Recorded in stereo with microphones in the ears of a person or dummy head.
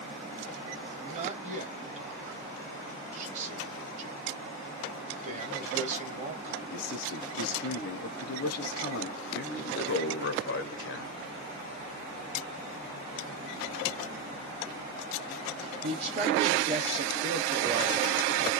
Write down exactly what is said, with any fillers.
Not yet, she said. Dan was dressing warm. The assistant was screaming of the delicious time. Very little replied the cat. The expected guests appeared to arrive.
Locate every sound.
1.0 s a man speaking: 40° right (ahead or behind), 1.5 m
6.7 s a man speaking: 65° left (ahead or behind), 0.9 m
9.3 s a man speaking: 60° left (ahead or behind), 0.9 m
15.8 s a man speaking: 45° right (ahead or behind), 0.7 m